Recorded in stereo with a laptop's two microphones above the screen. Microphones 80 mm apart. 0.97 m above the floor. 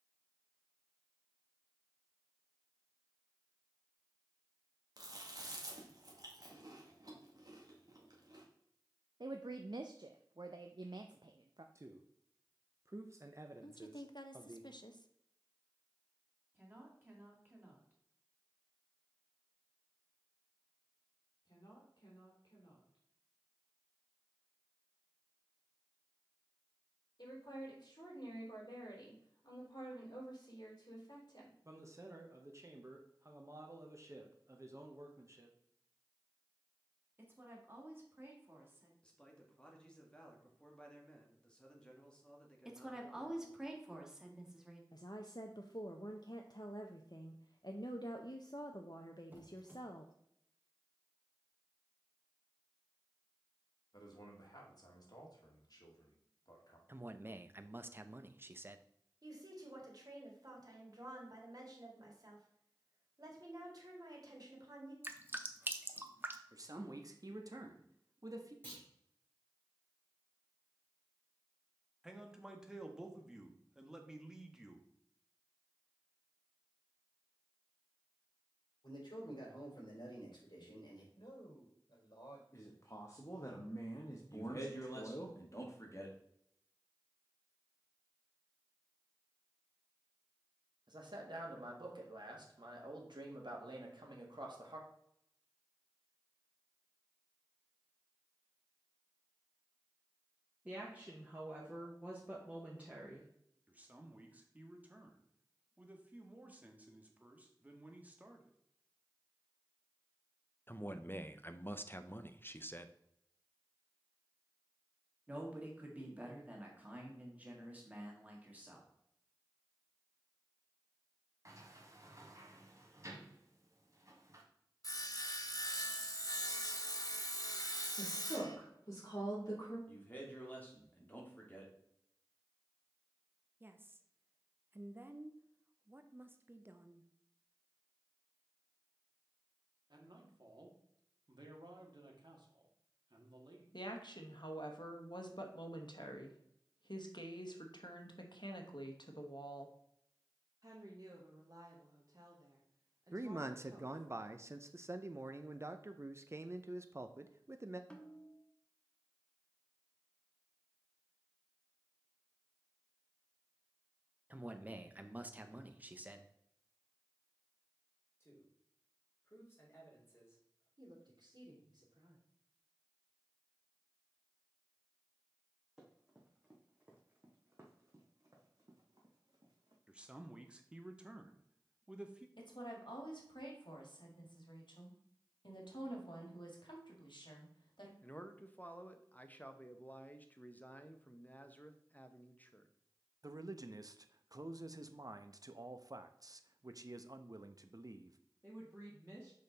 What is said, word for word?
They would breed mischief were they emancipated from. Two. Proofs and evidences. Don't you think that is suspicious? The... Cannot, cannot, cannot. Cannot, cannot, cannot. It required extraordinary barbarity on the part of an overseer to effect him. From the center of the chamber hung a model of a ship, of his own workmanship. It's what I've always prayed for, said. Despite the prodigies of valor performed by their men, the Southern generals saw that they could It's not what I've always prayed for, said Missus Reed. As I said before, one can't tell everything, and no doubt you saw the water babies yourselves. That is one of the habits I must alter in the children, thought Carmen. And what may, I must have money, she said. You see to what a train of thought I am drawn by the mention of myself. Let me now turn my attention upon you. For some weeks he returned, with a few... Hang on to my tail, both of you, and let me lead you. When the children got home from the nutting expedition and it... No, a lot... Is it possible that a man is born... You've read your lesson, and don't forget it. As I sat down to my book at last, my old dream about Lena coming across the har... The action, however, was but momentary. For some weeks he returned, with a few more cents in his purse than when he started. Come what may, I must have money, she said. Nobody could be better than a kind and generous man like yourself. This book was called The Cur- You've had your lesson, and don't forget it. Yes, and then what must be done? At nightfall, they arrived at a castle, and the lake... The action, however, was but momentary. His gaze returned mechanically to the wall. Henry knew of a reliable hotel there. Three months had gone by since the Sunday morning when Doctor Bruce came into his pulpit with the... Me- Come what may, I must have money, she said. Two. Proofs and evidences. He looked exceedingly surprised. For some weeks he returned, with a few... It's what I've always prayed for, said Missus Rachel, in the tone of one who is comfortably sure that... In order to follow it, I shall be obliged to resign from Nazareth Avenue Church. The religionist closes his mind to all facts which he is unwilling to believe. They would breed mischief.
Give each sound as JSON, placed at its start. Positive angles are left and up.
{"t": 5.0, "sound": "chewing", "side_deg": -50, "distance_m": 2.0}
{"t": 9.2, "sound": "a woman speaking", "side_deg": -65, "distance_m": 0.5}
{"t": 11.8, "sound": "a man speaking", "side_deg": -35, "distance_m": 0.6}
{"t": 13.6, "sound": "a woman speaking", "side_deg": 65, "distance_m": 0.9}
{"t": 16.5, "sound": "a woman speaking", "side_deg": -30, "distance_m": 2.0}
{"t": 21.4, "sound": "a woman speaking", "side_deg": 70, "distance_m": 2.5}
{"t": 27.2, "sound": "a woman speaking", "side_deg": 55, "distance_m": 4.0}
{"t": 31.6, "sound": "a man speaking", "side_deg": -40, "distance_m": 1.0}
{"t": 37.2, "sound": "a woman speaking", "side_deg": -30, "distance_m": 2.5}
{"t": 39.0, "sound": "a man speaking", "side_deg": 10, "distance_m": 2.0}
{"t": 42.6, "sound": "a woman speaking", "side_deg": -5, "distance_m": 1.8}
{"t": 44.9, "sound": "a woman speaking", "side_deg": 60, "distance_m": 0.5}
{"t": 49.3, "sound": "a squeak", "side_deg": -20, "distance_m": 1.1}
{"t": 53.9, "sound": "a man speaking", "side_deg": 55, "distance_m": 2.5}
{"t": 56.9, "sound": "a man speaking", "side_deg": -30, "distance_m": 0.7}
{"t": 59.2, "sound": "a woman speaking", "side_deg": -50, "distance_m": 1.9}
{"t": 65.0, "sound": "dripping", "side_deg": -25, "distance_m": 0.6}
{"t": 66.5, "sound": "a man speaking", "side_deg": -50, "distance_m": 1.3}
{"t": 68.6, "sound": "a clunk", "side_deg": 20, "distance_m": 4.5}
{"t": 72.0, "sound": "a man speaking", "side_deg": -10, "distance_m": 1.6}
{"t": 78.8, "sound": "a man speaking", "side_deg": 60, "distance_m": 3.5}
{"t": 81.2, "sound": "a man speaking", "side_deg": 60, "distance_m": 4.0}
{"t": 82.5, "sound": "a man speaking", "side_deg": 40, "distance_m": 1.2}
{"t": 84.3, "sound": "a man speaking", "side_deg": 40, "distance_m": 1.3}
{"t": 90.9, "sound": "a man speaking", "side_deg": -70, "distance_m": 1.8}
{"t": 100.7, "sound": "a woman speaking", "side_deg": -15, "distance_m": 1.1}
{"t": 103.7, "sound": "a man speaking", "side_deg": -20, "distance_m": 1.6}
{"t": 110.7, "sound": "a man speaking", "side_deg": 25, "distance_m": 0.6}
{"t": 115.3, "sound": "a man speaking", "side_deg": -20, "distance_m": 1.7}
{"t": 121.5, "sound": "a sliding door", "side_deg": -40, "distance_m": 1.2}
{"t": 124.8, "sound": "sawing", "side_deg": 50, "distance_m": 1.1}
{"t": 128.0, "sound": "a woman speaking", "side_deg": 40, "distance_m": 3.0}
{"t": 129.9, "sound": "a man speaking", "side_deg": 20, "distance_m": 2.5}
{"t": 133.6, "sound": "a woman speaking", "side_deg": -25, "distance_m": 0.6}
{"t": 139.9, "sound": "a man speaking", "side_deg": -65, "distance_m": 2.0}
{"t": 143.7, "sound": "a woman speaking", "side_deg": 70, "distance_m": 1.1}
{"t": 150.6, "sound": "a woman speaking", "side_deg": -45, "distance_m": 1.1}
{"t": 153.1, "sound": "a man speaking", "side_deg": -35, "distance_m": 0.5}
{"t": 157.9, "sound": "a snare drum", "side_deg": 15, "distance_m": 0.7}
{"t": 164.3, "sound": "a man speaking", "side_deg": -20, "distance_m": 0.9}
{"t": 168.2, "sound": "a man speaking", "side_deg": 30, "distance_m": 4.0}
{"t": 170.8, "sound": "a woman speaking", "side_deg": -70, "distance_m": 3.0}
{"t": 175.8, "sound": "running footsteps", "side_deg": -5, "distance_m": 3.0}
{"t": 179.9, "sound": "a man speaking", "side_deg": -15, "distance_m": 0.6}
{"t": 182.4, "sound": "a woman speaking", "side_deg": 75, "distance_m": 1.8}
{"t": 188.0, "sound": "a man speaking", "side_deg": 20, "distance_m": 0.6}
{"t": 193.2, "sound": "a man speaking", "side_deg": -50, "distance_m": 0.7}
{"t": 198.4, "sound": "a woman speaking", "side_deg": -35, "distance_m": 1.4}